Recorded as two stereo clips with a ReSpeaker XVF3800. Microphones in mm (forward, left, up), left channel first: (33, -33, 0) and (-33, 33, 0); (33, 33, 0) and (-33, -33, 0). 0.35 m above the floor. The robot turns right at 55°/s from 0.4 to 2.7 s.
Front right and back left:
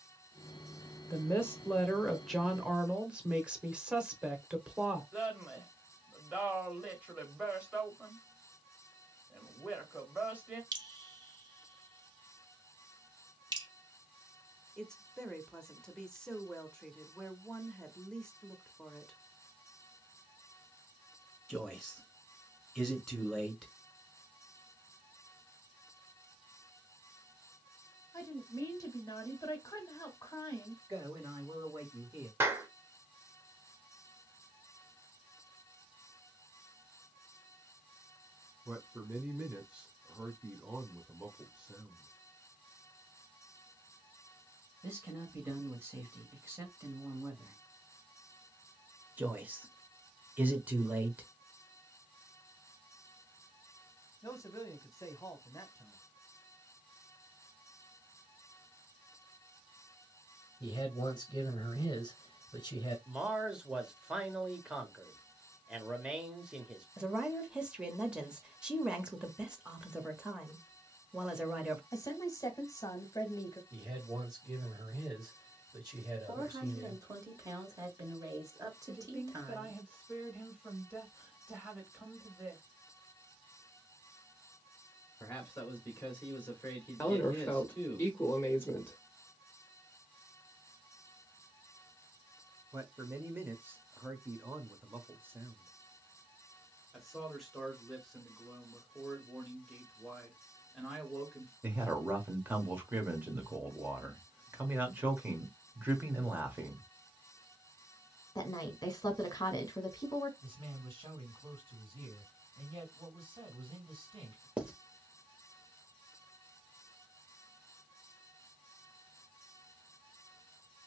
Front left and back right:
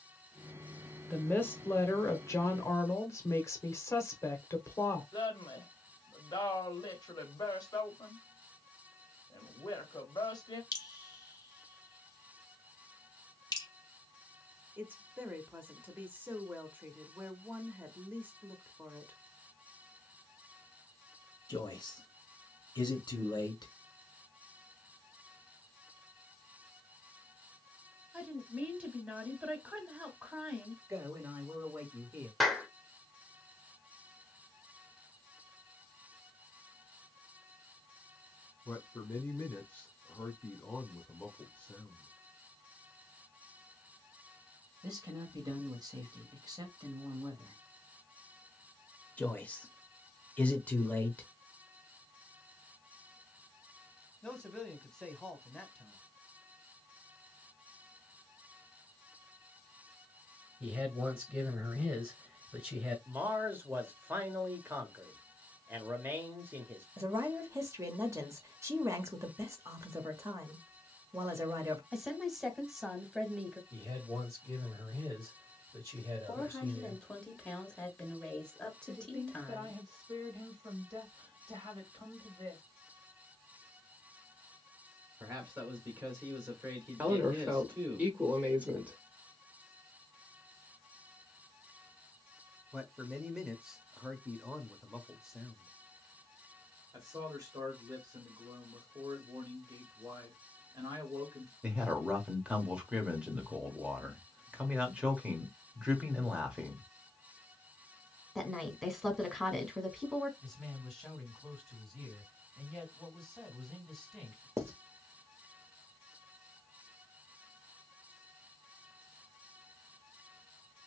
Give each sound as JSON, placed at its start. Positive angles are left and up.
{"t": 1.1, "sound": "a woman speaking", "azimuth_deg": -20, "distance_m": 0.9}
{"t": 5.1, "sound": "a woman speaking", "azimuth_deg": 65, "distance_m": 1.4}
{"t": 10.7, "sound": "dripping", "azimuth_deg": 95, "distance_m": 1.0}
{"t": 14.8, "sound": "a woman speaking", "azimuth_deg": -115, "distance_m": 0.8}
{"t": 21.5, "sound": "a man speaking", "azimuth_deg": 50, "distance_m": 1.5}
{"t": 28.1, "sound": "a woman speaking", "azimuth_deg": -70, "distance_m": 1.3}
{"t": 30.9, "sound": "a man speaking", "azimuth_deg": 175, "distance_m": 1.8}
{"t": 32.4, "sound": "a clap", "azimuth_deg": 135, "distance_m": 0.7}
{"t": 38.6, "sound": "a man speaking", "azimuth_deg": 80, "distance_m": 0.8}
{"t": 44.8, "sound": "a man speaking", "azimuth_deg": -165, "distance_m": 1.3}
{"t": 49.2, "sound": "a man speaking", "azimuth_deg": 95, "distance_m": 0.9}
{"t": 54.2, "sound": "a man speaking", "azimuth_deg": -35, "distance_m": 0.9}
{"t": 60.6, "sound": "a man speaking", "azimuth_deg": -70, "distance_m": 1.5}
{"t": 63.1, "sound": "a man speaking", "azimuth_deg": -150, "distance_m": 0.9}
{"t": 67.0, "sound": "a woman speaking", "azimuth_deg": -150, "distance_m": 1.0}
{"t": 71.9, "sound": "a woman speaking", "azimuth_deg": -45, "distance_m": 1.0}
{"t": 73.7, "sound": "a man speaking", "azimuth_deg": 175, "distance_m": 2.0}
{"t": 76.3, "sound": "a woman speaking", "azimuth_deg": 120, "distance_m": 1.4}
{"t": 78.9, "sound": "a woman speaking", "azimuth_deg": -155, "distance_m": 1.8}
{"t": 85.2, "sound": "a man speaking", "azimuth_deg": -100, "distance_m": 1.3}
{"t": 87.0, "sound": "a woman speaking", "azimuth_deg": -80, "distance_m": 0.9}
{"t": 92.7, "sound": "a man speaking", "azimuth_deg": 150, "distance_m": 0.8}
{"t": 96.9, "sound": "a man speaking", "azimuth_deg": -135, "distance_m": 1.5}
{"t": 101.6, "sound": "a man speaking", "azimuth_deg": 165, "distance_m": 1.0}
{"t": 108.3, "sound": "a woman speaking", "azimuth_deg": -50, "distance_m": 1.1}
{"t": 110.4, "sound": "a man speaking", "azimuth_deg": 130, "distance_m": 2.5}
{"t": 114.6, "sound": "writing", "azimuth_deg": -150, "distance_m": 0.8}